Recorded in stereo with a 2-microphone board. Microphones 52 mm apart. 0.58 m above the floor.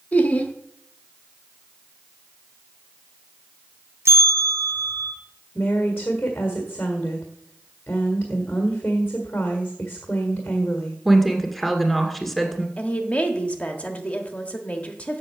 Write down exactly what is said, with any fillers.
Mary took it as it sounded, and, in unfeigned surprise, exclaimed angrily. Pointing to Calganach, she said to me, "And he had made these beds under the influence of Major Tifton.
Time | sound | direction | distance
0.1 | laughter | 25° left (ahead or behind) | 1.1 m
4.0 | a bell | 55° right (ahead or behind) | 3 m
5.5 | a woman speaking | 30° left (ahead or behind) | 1.6 m
11.1 | a woman speaking | centre (ahead or behind) | 1.8 m
12.8 | a woman speaking | 25° left (ahead or behind) | 1.2 m